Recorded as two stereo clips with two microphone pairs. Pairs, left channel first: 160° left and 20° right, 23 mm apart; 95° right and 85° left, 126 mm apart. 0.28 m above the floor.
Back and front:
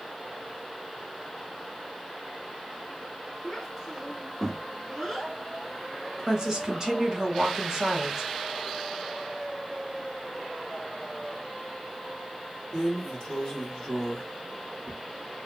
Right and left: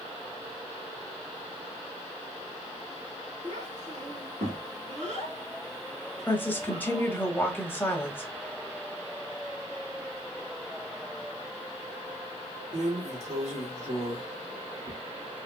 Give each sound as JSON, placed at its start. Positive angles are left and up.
{"t": 3.4, "sound": "a child speaking", "azimuth_deg": 75, "distance_m": 2.0}
{"t": 6.3, "sound": "a woman speaking", "azimuth_deg": -35, "distance_m": 1.0}
{"t": 12.7, "sound": "a drawer", "azimuth_deg": 105, "distance_m": 1.6}